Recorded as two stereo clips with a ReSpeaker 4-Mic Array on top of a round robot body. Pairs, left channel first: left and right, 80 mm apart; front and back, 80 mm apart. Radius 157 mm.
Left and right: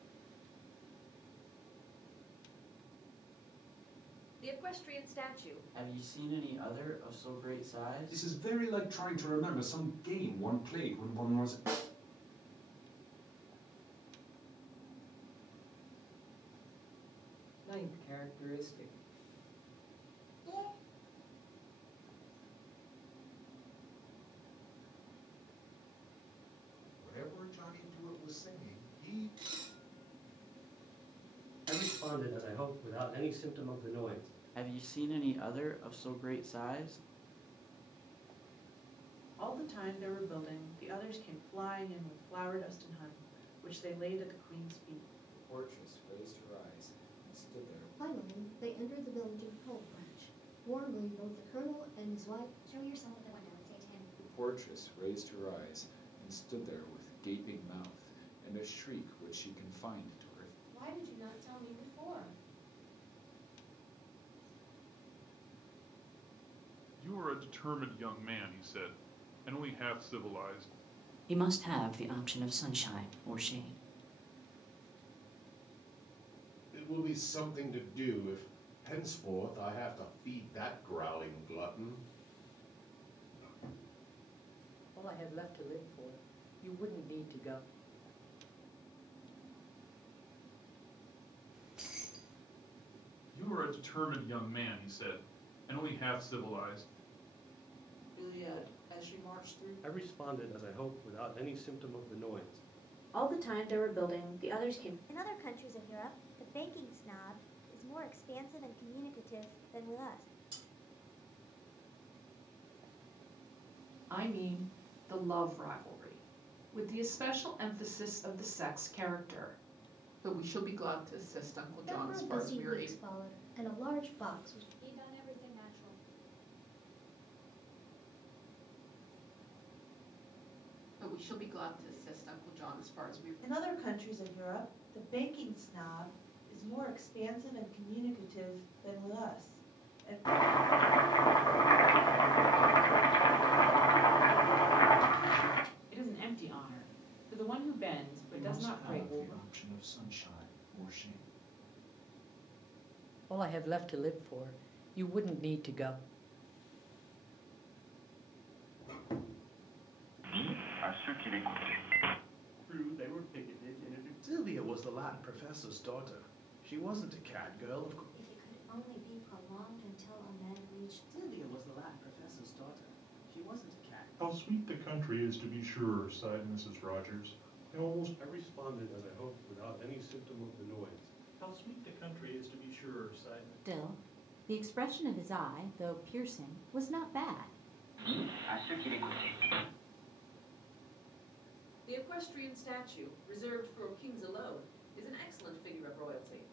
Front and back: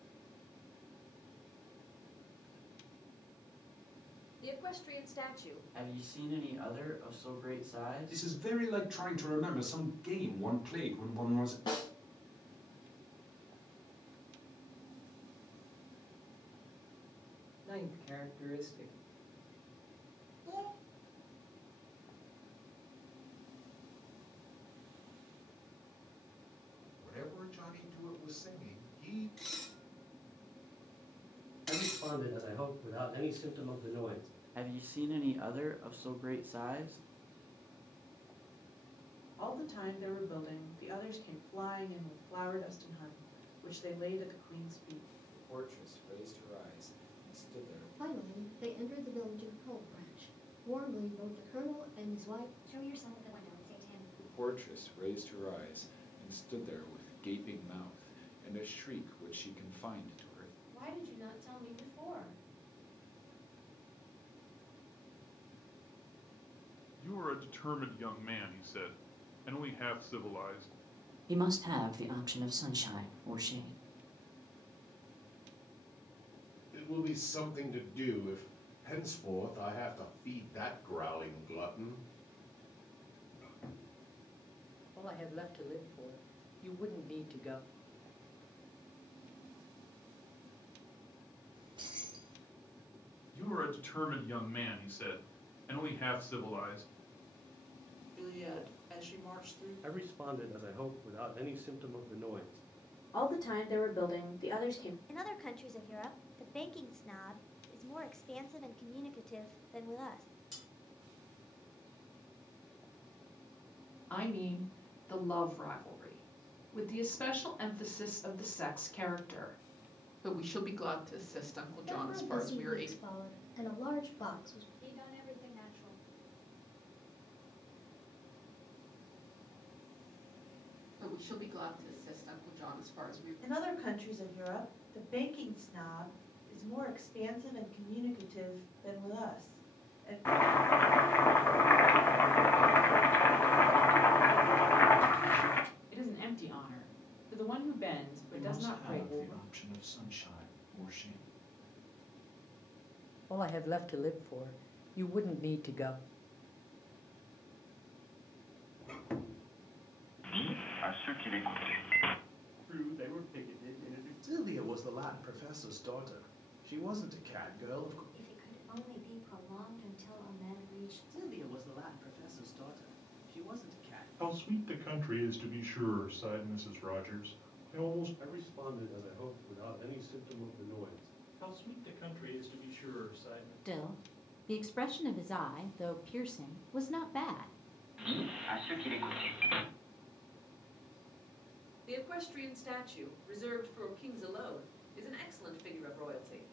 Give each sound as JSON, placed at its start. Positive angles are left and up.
{"t": 4.4, "sound": "a woman speaking", "azimuth_deg": 5, "distance_m": 1.3}
{"t": 5.7, "sound": "a man speaking", "azimuth_deg": -105, "distance_m": 2.5}
{"t": 8.1, "sound": "a man speaking", "azimuth_deg": 95, "distance_m": 2.5}
{"t": 11.7, "sound": "a snare drum", "azimuth_deg": -30, "distance_m": 0.7}
{"t": 17.6, "sound": "a man speaking", "azimuth_deg": 95, "distance_m": 1.8}
{"t": 20.4, "sound": "a child speaking", "azimuth_deg": 120, "distance_m": 1.2}
{"t": 27.0, "sound": "a man speaking", "azimuth_deg": 75, "distance_m": 2.5}
{"t": 29.4, "sound": "dishes clattering", "azimuth_deg": -85, "distance_m": 0.8}
{"t": 31.7, "sound": "a man speaking", "azimuth_deg": -155, "distance_m": 2.5}
{"t": 34.5, "sound": "a man speaking", "azimuth_deg": 155, "distance_m": 0.6}
{"t": 39.4, "sound": "a woman speaking", "azimuth_deg": 20, "distance_m": 1.9}
{"t": 45.3, "sound": "a man speaking", "azimuth_deg": 90, "distance_m": 2.0}
{"t": 48.0, "sound": "a woman speaking", "azimuth_deg": 115, "distance_m": 1.3}
{"t": 52.7, "sound": "a woman speaking", "azimuth_deg": 60, "distance_m": 2.0}
{"t": 54.2, "sound": "a man speaking", "azimuth_deg": 60, "distance_m": 0.9}
{"t": 60.7, "sound": "a woman speaking", "azimuth_deg": -105, "distance_m": 2.5}
{"t": 67.0, "sound": "a man speaking", "azimuth_deg": -30, "distance_m": 0.6}
{"t": 71.3, "sound": "a man speaking", "azimuth_deg": -175, "distance_m": 0.9}
{"t": 76.7, "sound": "a man speaking", "azimuth_deg": 50, "distance_m": 1.2}
{"t": 83.3, "sound": "a squeak", "azimuth_deg": 75, "distance_m": 0.6}
{"t": 85.0, "sound": "a man speaking", "azimuth_deg": 70, "distance_m": 1.0}
{"t": 91.5, "sound": "keys jangling", "azimuth_deg": -170, "distance_m": 0.8}
{"t": 93.3, "sound": "a man speaking", "azimuth_deg": 65, "distance_m": 1.6}
{"t": 98.2, "sound": "a woman speaking", "azimuth_deg": 85, "distance_m": 2.0}
{"t": 99.8, "sound": "a man speaking", "azimuth_deg": 155, "distance_m": 0.8}
{"t": 103.1, "sound": "a woman speaking", "azimuth_deg": 25, "distance_m": 1.9}
{"t": 105.1, "sound": "a woman speaking", "azimuth_deg": 75, "distance_m": 0.7}
{"t": 110.5, "sound": "cutlery clinking", "azimuth_deg": -95, "distance_m": 1.9}
{"t": 114.1, "sound": "a woman speaking", "azimuth_deg": -55, "distance_m": 1.4}
{"t": 120.2, "sound": "a woman speaking", "azimuth_deg": -85, "distance_m": 1.2}
{"t": 121.9, "sound": "a woman speaking", "azimuth_deg": 15, "distance_m": 1.3}
{"t": 124.8, "sound": "a woman speaking", "azimuth_deg": -110, "distance_m": 2.5}
{"t": 131.0, "sound": "a woman speaking", "azimuth_deg": -170, "distance_m": 2.0}
{"t": 133.4, "sound": "a woman speaking", "azimuth_deg": 75, "distance_m": 2.0}
{"t": 140.2, "sound": "chopping", "azimuth_deg": 60, "distance_m": 0.7}
{"t": 145.9, "sound": "a woman speaking", "azimuth_deg": 40, "distance_m": 1.6}
{"t": 148.3, "sound": "a man speaking", "azimuth_deg": -80, "distance_m": 1.2}
{"t": 153.3, "sound": "a man speaking", "azimuth_deg": 0, "distance_m": 0.7}
{"t": 158.8, "sound": "a squeak", "azimuth_deg": 75, "distance_m": 0.6}
{"t": 160.2, "sound": "a man speaking", "azimuth_deg": -65, "distance_m": 0.7}
{"t": 162.7, "sound": "a man speaking", "azimuth_deg": 170, "distance_m": 1.1}
{"t": 164.2, "sound": "a man speaking", "azimuth_deg": -160, "distance_m": 0.9}
{"t": 168.1, "sound": "a woman speaking", "azimuth_deg": 70, "distance_m": 2.5}
{"t": 171.1, "sound": "a man speaking", "azimuth_deg": 105, "distance_m": 2.0}
{"t": 174.2, "sound": "a man speaking", "azimuth_deg": -130, "distance_m": 1.9}
{"t": 178.2, "sound": "a man speaking", "azimuth_deg": -170, "distance_m": 1.9}
{"t": 181.4, "sound": "a man speaking", "azimuth_deg": 30, "distance_m": 2.0}
{"t": 183.7, "sound": "a woman speaking", "azimuth_deg": -65, "distance_m": 0.7}
{"t": 188.0, "sound": "a man speaking", "azimuth_deg": -105, "distance_m": 1.3}
{"t": 191.9, "sound": "a woman speaking", "azimuth_deg": 100, "distance_m": 1.9}